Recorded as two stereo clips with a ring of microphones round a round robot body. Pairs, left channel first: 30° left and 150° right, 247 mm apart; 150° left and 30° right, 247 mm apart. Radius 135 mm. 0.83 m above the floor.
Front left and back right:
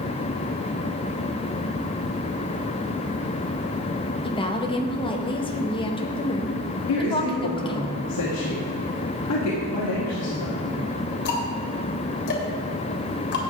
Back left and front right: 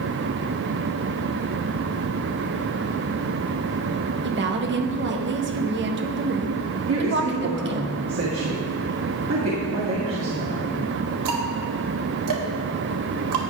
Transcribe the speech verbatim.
He bowed again politely as he re-entered the room, Here walking up to him, said she. I get quite anxious about it.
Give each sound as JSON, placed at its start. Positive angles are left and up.
{"t": 4.2, "sound": "a woman speaking", "azimuth_deg": -35, "distance_m": 1.1}
{"t": 6.9, "sound": "a woman speaking", "azimuth_deg": 10, "distance_m": 2.0}
{"t": 11.2, "sound": "ticking", "azimuth_deg": -20, "distance_m": 1.9}